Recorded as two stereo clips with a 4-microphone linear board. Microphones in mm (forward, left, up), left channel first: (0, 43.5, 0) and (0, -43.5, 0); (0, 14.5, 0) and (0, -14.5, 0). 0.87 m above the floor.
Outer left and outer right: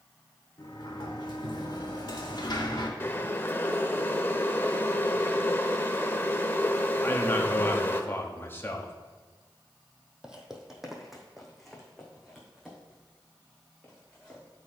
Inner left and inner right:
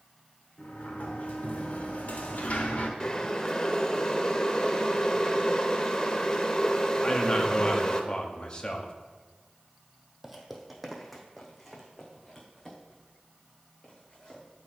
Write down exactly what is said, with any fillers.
I do not go out in the fog myself.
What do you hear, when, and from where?
0.6 s a sliding door: 55° left (ahead or behind), 1.3 m
3.0 s boiling: 25° left (ahead or behind), 0.7 m
7.0 s a man speaking: 25° left (ahead or behind), 1.1 m
10.2 s footsteps: 10° right (ahead or behind), 1.2 m; by 14.4 s 10° left (ahead or behind), 4.5 m